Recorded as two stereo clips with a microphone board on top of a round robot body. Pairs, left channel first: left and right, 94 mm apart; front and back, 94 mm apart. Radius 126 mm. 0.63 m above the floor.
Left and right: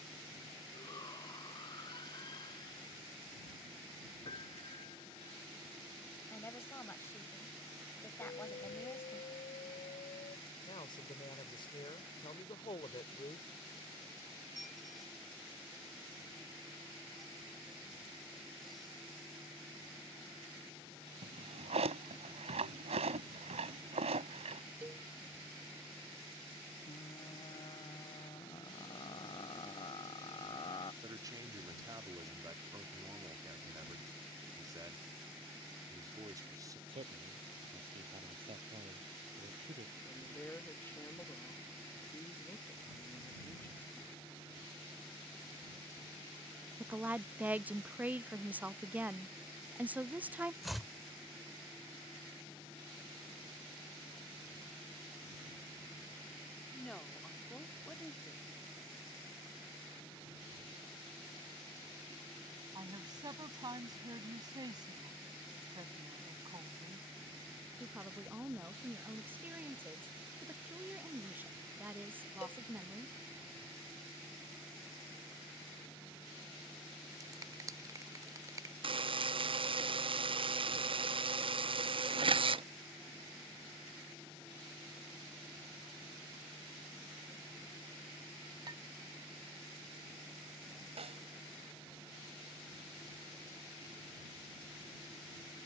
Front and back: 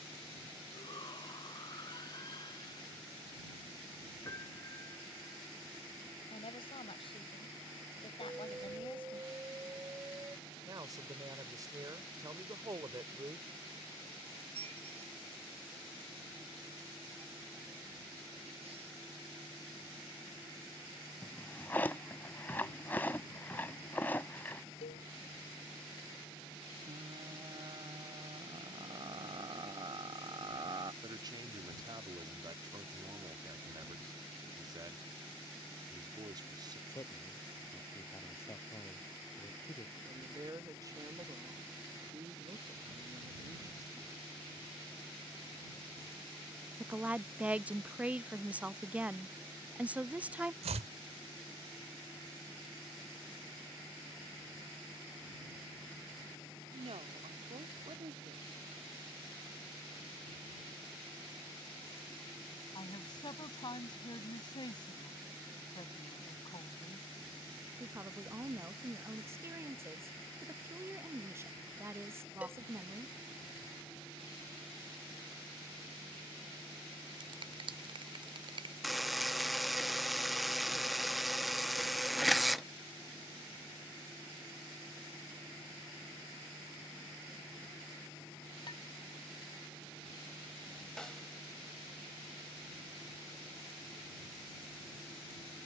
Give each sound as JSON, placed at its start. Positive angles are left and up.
{"t": 0.7, "sound": "a shout", "azimuth_deg": 40}
{"t": 4.2, "sound": "a piano", "azimuth_deg": 55}
{"t": 6.3, "sound": "a woman speaking", "azimuth_deg": 25}
{"t": 8.2, "sound": "an alarm", "azimuth_deg": 115}
{"t": 10.7, "sound": "a man speaking", "azimuth_deg": 130}
{"t": 14.6, "sound": "a squeak", "azimuth_deg": 180}
{"t": 21.2, "sound": "a drawer", "azimuth_deg": -75}
{"t": 24.8, "sound": "a cowbell", "azimuth_deg": -15}
{"t": 26.9, "sound": "frying", "azimuth_deg": 140}
{"t": 31.0, "sound": "a man speaking", "azimuth_deg": -140}
{"t": 36.9, "sound": "a man speaking", "azimuth_deg": -65}
{"t": 40.0, "sound": "a woman speaking", "azimuth_deg": 150}
{"t": 46.8, "sound": "a woman speaking", "azimuth_deg": -130}
{"t": 50.6, "sound": "chopping", "azimuth_deg": 180}
{"t": 56.7, "sound": "a woman speaking", "azimuth_deg": 175}
{"t": 62.8, "sound": "a woman speaking", "azimuth_deg": -45}
{"t": 67.8, "sound": "a woman speaking", "azimuth_deg": -145}
{"t": 72.4, "sound": "a cowbell", "azimuth_deg": 105}
{"t": 77.2, "sound": "a finger snap", "azimuth_deg": -145}
{"t": 78.8, "sound": "a buzzer", "azimuth_deg": -90}
{"t": 88.7, "sound": "dishes clattering", "azimuth_deg": -40}
{"t": 91.0, "sound": "a snare drum", "azimuth_deg": -85}